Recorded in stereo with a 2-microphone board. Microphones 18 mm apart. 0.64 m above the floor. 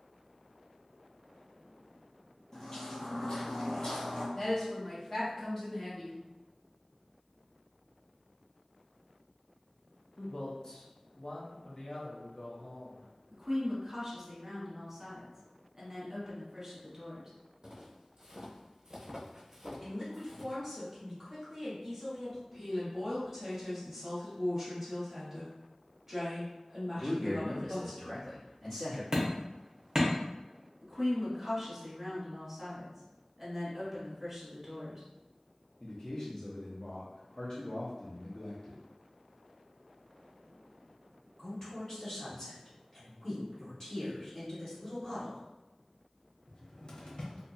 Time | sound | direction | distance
2.5 | footsteps | 35° left (ahead or behind) | 0.8 m
4.3 | a woman speaking | 25° left (ahead or behind) | 0.8 m
10.2 | a man speaking | 45° left (ahead or behind) | 0.7 m
13.3 | a woman speaking | 30° right (ahead or behind) | 1.0 m
17.6 | footsteps | 35° right (ahead or behind) | 1.2 m
19.8 | a woman speaking | 5° left (ahead or behind) | 1.4 m
22.5 | a woman speaking | 15° right (ahead or behind) | 1.4 m
26.9 | a man speaking | 30° left (ahead or behind) | 1.4 m
29.1 | hammering | 35° right (ahead or behind) | 0.6 m
30.8 | a woman speaking | 10° right (ahead or behind) | 1.3 m
35.8 | a man speaking | 40° left (ahead or behind) | 0.6 m
41.4 | a woman speaking | 25° left (ahead or behind) | 1.7 m
46.5 | a cupboard door | 65° left (ahead or behind) | 0.8 m